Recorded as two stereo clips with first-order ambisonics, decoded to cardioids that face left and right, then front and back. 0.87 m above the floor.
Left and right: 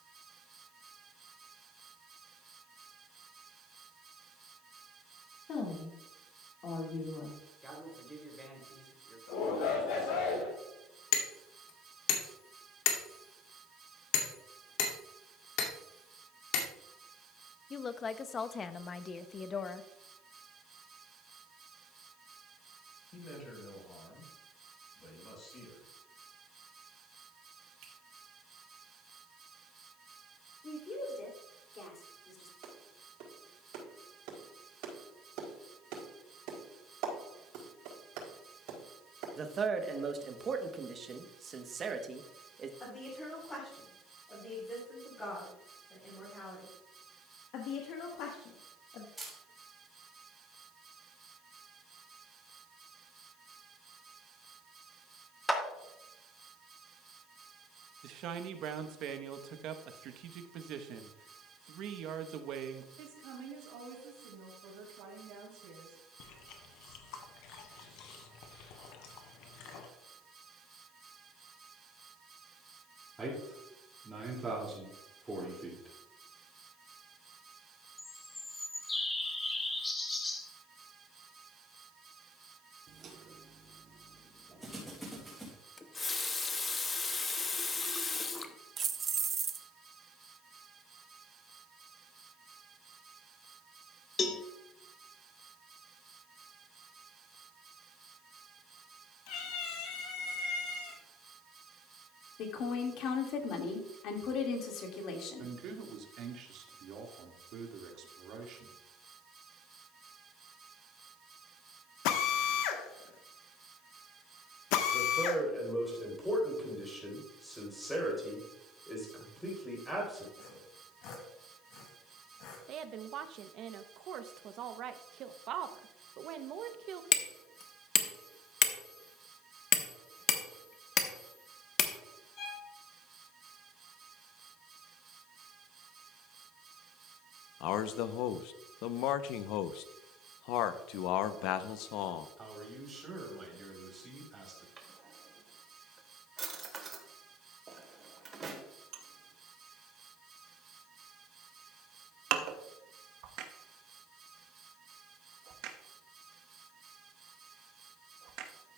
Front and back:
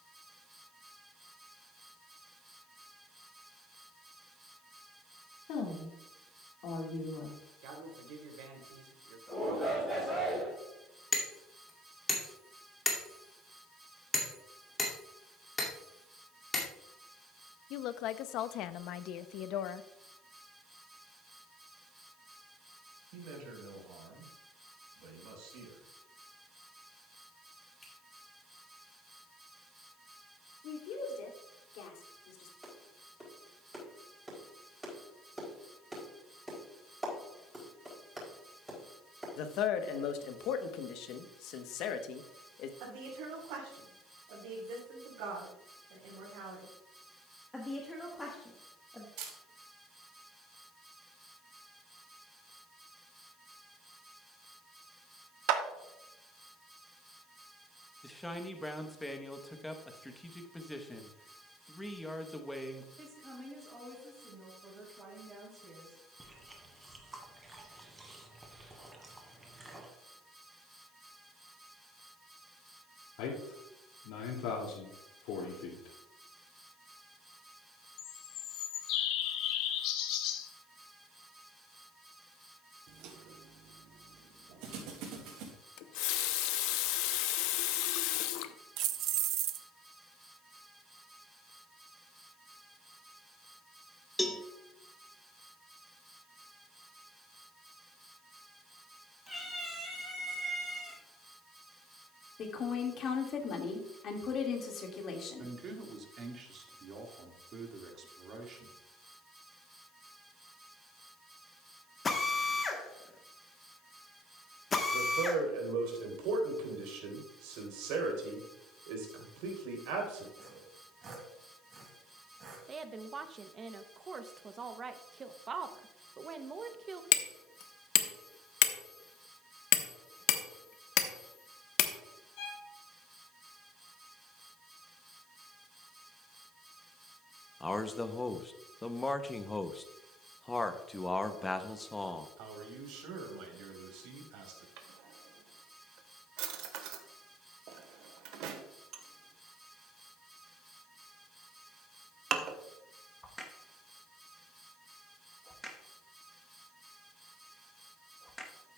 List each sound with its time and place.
5.5 s a woman speaking: 35° left, 1.7 m
7.6 s a man speaking: 175° right, 3 m
9.3 s a shout: 85° left, 4.5 m
11.1 s hammering: 80° left, 2.5 m
17.7 s a woman speaking: 25° left, 0.5 m
23.1 s a man speaking: 155° left, 4.5 m
27.8 s a finger snap: 75° right, 3.5 m
30.6 s a woman speaking: 25° left, 2.5 m
32.6 s a clap: 100° right, 4.5 m
39.4 s a man speaking: 25° right, 1.0 m
42.8 s a woman speaking: 165° left, 4 m
47.5 s a woman speaking: 85° left, 1.2 m
49.2 s a camera shutter: 175° right, 3 m
55.5 s a clap: straight behind, 1.5 m
58.0 s a man speaking: 85° right, 0.9 m
63.0 s a woman speaking: 105° right, 4 m
66.2 s chewing: 100° left, 1.4 m
73.2 s a man speaking: 10° right, 2.5 m
78.0 s a bird: 10° left, 0.9 m
82.9 s footsteps: 145° right, 1.8 m; by 85.6 s straight behind, 4.5 m
85.8 s a running tap: 15° left, 0.7 m
88.8 s keys jangling: 150° right, 0.5 m
94.2 s a cowbell: 80° left, 0.6 m
99.3 s a cat meowing: 90° left, 2.5 m
102.4 s a woman speaking: 55° left, 1.8 m
105.4 s a man speaking: 125° right, 1.8 m
112.0 s a drill: 75° left, 1.2 m
114.9 s a man speaking: 175° left, 3.5 m
120.4 s sawing: 120° left, 2.0 m
122.7 s a woman speaking: 120° right, 0.7 m
127.1 s hammering: 35° left, 1.1 m
132.4 s a violin: 35° left, 4.5 m
137.6 s a man speaking: 80° left, 0.6 m
142.4 s a man speaking: 160° right, 3.5 m
144.8 s a drawer: 155° right, 1.3 m
148.9 s dishes clattering: 125° right, 1.0 m
153.2 s a crack: 90° right, 1.1 m